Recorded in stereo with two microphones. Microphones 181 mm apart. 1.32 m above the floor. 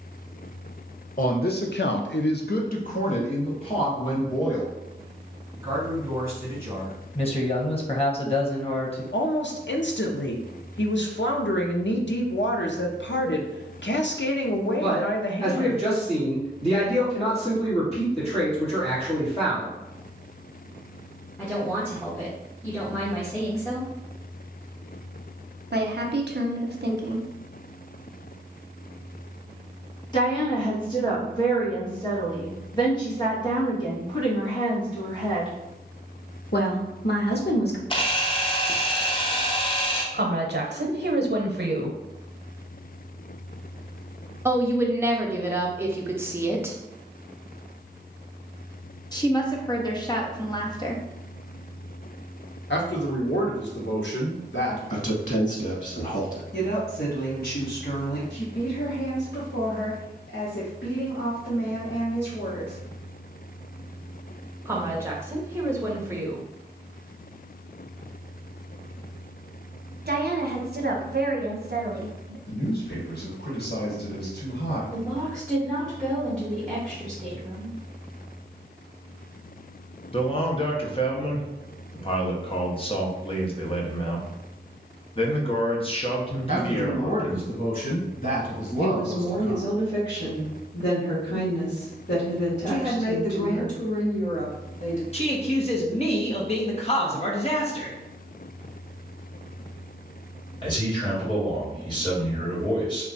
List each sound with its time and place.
1.2 s a man speaking: 50° left (ahead or behind), 0.7 m; by 4.8 s 20° left (ahead or behind), 1.6 m
5.5 s a man speaking: 15° right (ahead or behind), 1.3 m
7.2 s a man speaking: 35° left (ahead or behind), 0.7 m
9.1 s a woman speaking: 85° left, 0.6 m
14.8 s a man speaking: 35° left (ahead or behind), 1.7 m
21.4 s a woman speaking: 15° left (ahead or behind), 1.3 m
25.7 s a woman speaking: 65° right (ahead or behind), 0.7 m
30.1 s a woman speaking: 25° left (ahead or behind), 1.6 m
36.5 s a woman speaking: 65° left (ahead or behind), 0.7 m
37.9 s a camera shutter: 30° left (ahead or behind), 0.6 m
40.1 s a woman speaking: 70° right (ahead or behind), 0.7 m
44.5 s a woman speaking: 15° right (ahead or behind), 0.6 m
49.1 s a woman speaking: 25° left (ahead or behind), 0.6 m
52.7 s a man speaking: 85° left, 1.0 m
54.9 s a man speaking: 40° left (ahead or behind), 0.9 m
56.5 s a woman speaking: 60° left (ahead or behind), 1.0 m
58.3 s a woman speaking: 65° left (ahead or behind), 1.0 m
64.7 s a woman speaking: 15° right (ahead or behind), 0.9 m
70.1 s a woman speaking: 60° right (ahead or behind), 0.8 m
72.5 s a man speaking: 60° left (ahead or behind), 1.1 m
74.9 s a woman speaking: 5° left (ahead or behind), 1.1 m
80.1 s a man speaking: 30° left (ahead or behind), 0.8 m
86.5 s a man speaking: 50° left (ahead or behind), 1.4 m
88.8 s a woman speaking: 50° left (ahead or behind), 1.5 m
92.7 s a woman speaking: 45° left (ahead or behind), 0.9 m
95.1 s a man speaking: 35° left (ahead or behind), 0.9 m
100.6 s a man speaking: 25° left (ahead or behind), 2.0 m